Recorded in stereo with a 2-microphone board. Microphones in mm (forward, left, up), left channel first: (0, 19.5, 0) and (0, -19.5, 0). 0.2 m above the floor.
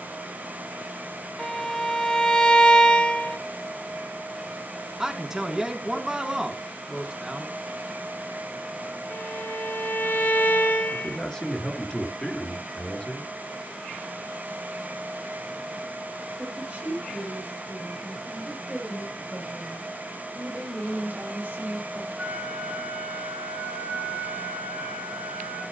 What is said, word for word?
I can tell you ain't born by law, Lord's bound. It did not seem to help you to a theory, Walter. But the chief rule is clear and indicated in the program, even means on the same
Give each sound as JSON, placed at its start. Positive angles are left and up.
{"t": 1.4, "sound": "a violin", "side_deg": 20, "distance_m": 1.6}
{"t": 5.0, "sound": "a man speaking", "side_deg": -10, "distance_m": 2.5}
{"t": 9.1, "sound": "a violin", "side_deg": 50, "distance_m": 5.5}
{"t": 10.9, "sound": "a man speaking", "side_deg": 15, "distance_m": 3.5}
{"t": 16.4, "sound": "a woman speaking", "side_deg": -35, "distance_m": 6.0}
{"t": 20.4, "sound": "a woman speaking", "side_deg": -45, "distance_m": 9.0}
{"t": 22.2, "sound": "a flute", "side_deg": -40, "distance_m": 8.5}